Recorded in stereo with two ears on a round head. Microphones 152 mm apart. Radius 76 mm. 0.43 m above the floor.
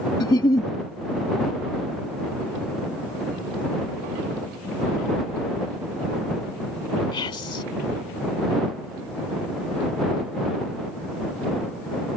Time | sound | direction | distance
0.2 | a giggle | 25° left (ahead or behind) | ?
7.1 | whispering | 30° left (ahead or behind) | ?